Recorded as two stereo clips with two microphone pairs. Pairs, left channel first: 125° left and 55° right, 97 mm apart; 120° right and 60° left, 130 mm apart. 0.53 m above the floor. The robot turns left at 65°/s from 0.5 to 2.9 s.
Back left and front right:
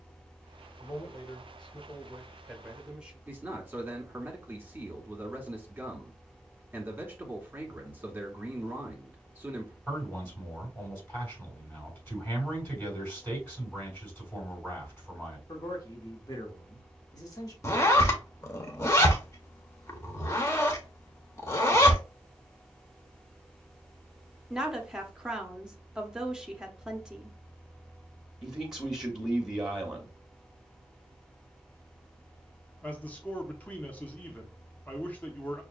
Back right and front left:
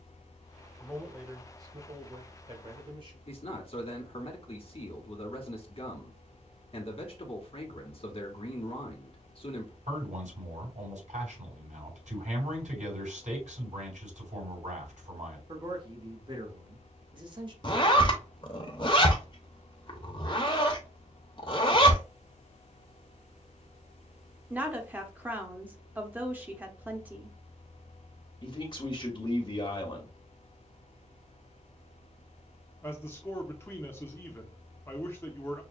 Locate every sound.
0.8 s a man speaking: 160° left, 1.0 m; by 3.2 s 20° left, 1.0 m
3.3 s a man speaking: 120° right, 1.1 m
9.9 s a man speaking: 50° left, 3 m
15.5 s a man speaking: 90° left, 1.2 m
17.6 s a zipper: 175° right, 0.8 m
24.5 s a woman speaking: 15° left, 0.7 m
28.4 s a man speaking: 140° right, 1.0 m
32.8 s a man speaking: straight behind, 0.8 m